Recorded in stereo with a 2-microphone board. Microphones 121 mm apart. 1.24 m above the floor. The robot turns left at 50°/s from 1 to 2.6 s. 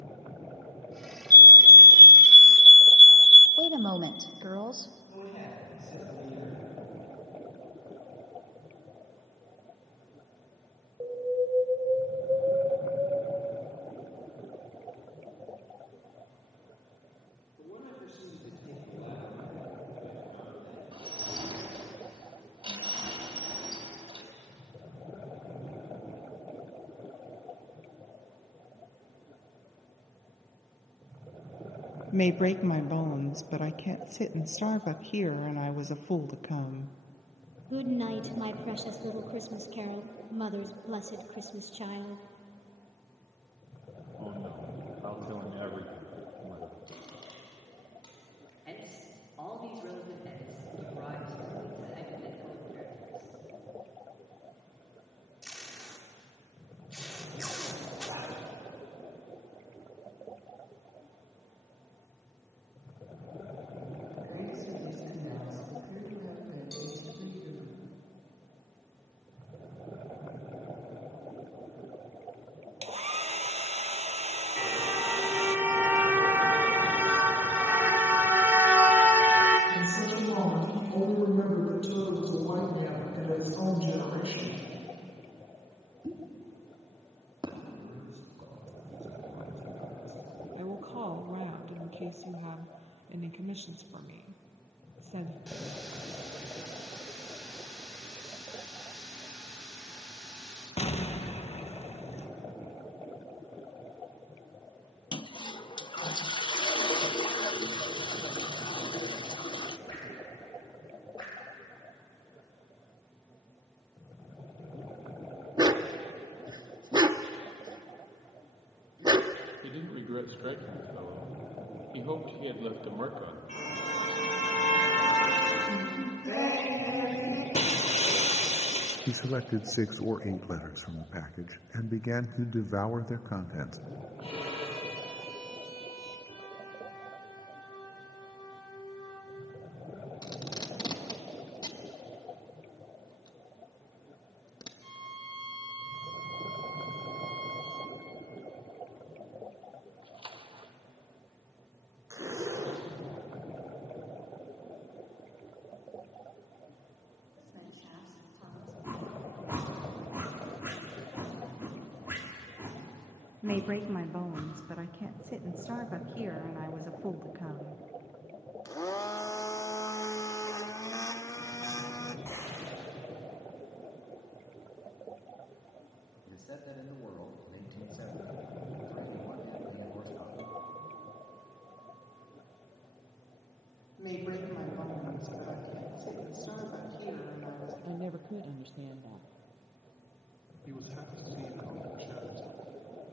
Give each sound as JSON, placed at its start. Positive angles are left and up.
{"t": 1.3, "sound": "a fire alarm", "azimuth_deg": -115, "distance_m": 1.2}
{"t": 3.6, "sound": "a woman speaking", "side_deg": -35, "distance_m": 0.9}
{"t": 5.1, "sound": "a man speaking", "side_deg": 85, "distance_m": 9.5}
{"t": 11.0, "sound": "an alarm", "side_deg": -35, "distance_m": 6.0}
{"t": 17.6, "sound": "a man speaking", "side_deg": 85, "distance_m": 3.0}
{"t": 20.9, "sound": "dishes clattering", "side_deg": -45, "distance_m": 4.5}
{"t": 32.1, "sound": "a woman speaking", "side_deg": 80, "distance_m": 0.6}
{"t": 37.7, "sound": "a woman speaking", "side_deg": -60, "distance_m": 1.4}
{"t": 44.2, "sound": "a man speaking", "side_deg": -40, "distance_m": 1.3}
{"t": 46.9, "sound": "crushing", "side_deg": 40, "distance_m": 5.0}
{"t": 48.6, "sound": "a man speaking", "side_deg": 10, "distance_m": 4.0}
{"t": 55.4, "sound": "tape being pulled", "side_deg": 5, "distance_m": 3.0}
{"t": 58.0, "sound": "whispering", "side_deg": -25, "distance_m": 4.0}
{"t": 64.1, "sound": "a woman speaking", "side_deg": -30, "distance_m": 7.5}
{"t": 66.7, "sound": "a cowbell", "side_deg": 0, "distance_m": 7.5}
{"t": 72.8, "sound": "a hair dryer", "side_deg": -65, "distance_m": 0.8}
{"t": 74.6, "sound": "a car horn", "side_deg": -15, "distance_m": 2.0}
{"t": 79.7, "sound": "a woman speaking", "side_deg": 50, "distance_m": 9.0}
{"t": 86.0, "sound": "a pop", "side_deg": -35, "distance_m": 3.5}
{"t": 87.8, "sound": "a man speaking", "side_deg": -65, "distance_m": 8.5}
{"t": 90.5, "sound": "a woman speaking", "side_deg": -60, "distance_m": 1.0}
{"t": 95.5, "sound": "a running tap", "side_deg": 5, "distance_m": 6.0}
{"t": 100.8, "sound": "an explosion", "side_deg": 60, "distance_m": 1.3}
{"t": 105.1, "sound": "a toilet flushing", "side_deg": 40, "distance_m": 0.6}
{"t": 109.9, "sound": "a whoosh", "side_deg": 40, "distance_m": 10.0}
{"t": 115.6, "sound": "a dog barking", "side_deg": -35, "distance_m": 0.8}
{"t": 119.6, "sound": "a man speaking", "side_deg": -50, "distance_m": 1.8}
{"t": 123.5, "sound": "a car horn", "side_deg": 85, "distance_m": 8.0}
{"t": 125.7, "sound": "singing", "side_deg": 25, "distance_m": 2.5}
{"t": 127.5, "sound": "breaking glass", "side_deg": 70, "distance_m": 1.9}
{"t": 129.1, "sound": "a man speaking", "side_deg": 25, "distance_m": 0.6}
{"t": 134.2, "sound": "a violin", "side_deg": 55, "distance_m": 9.0}
{"t": 136.2, "sound": "a flute", "side_deg": 40, "distance_m": 4.0}
{"t": 140.2, "sound": "tape being pulled", "side_deg": 35, "distance_m": 1.3}
{"t": 144.8, "sound": "a violin", "side_deg": -45, "distance_m": 1.9}
{"t": 150.0, "sound": "a splash", "side_deg": -45, "distance_m": 1.0}
{"t": 152.1, "sound": "a zipper", "side_deg": -25, "distance_m": 3.0}
{"t": 157.3, "sound": "a woman speaking", "side_deg": -30, "distance_m": 6.5}
{"t": 158.8, "sound": "a whoosh", "side_deg": -20, "distance_m": 3.0}
{"t": 163.4, "sound": "a woman speaking", "side_deg": -15, "distance_m": 1.3}
{"t": 168.7, "sound": "a blender", "side_deg": 25, "distance_m": 0.8}
{"t": 172.2, "sound": "a gunshot", "side_deg": 20, "distance_m": 5.0}
{"t": 176.2, "sound": "a man speaking", "side_deg": 35, "distance_m": 3.0}
{"t": 180.4, "sound": "a guitar", "side_deg": -50, "distance_m": 1.2}
{"t": 184.0, "sound": "a woman speaking", "side_deg": 35, "distance_m": 4.0}
{"t": 187.8, "sound": "a woman speaking", "side_deg": -50, "distance_m": 0.6}
{"t": 190.7, "sound": "a man speaking", "side_deg": -10, "distance_m": 3.0}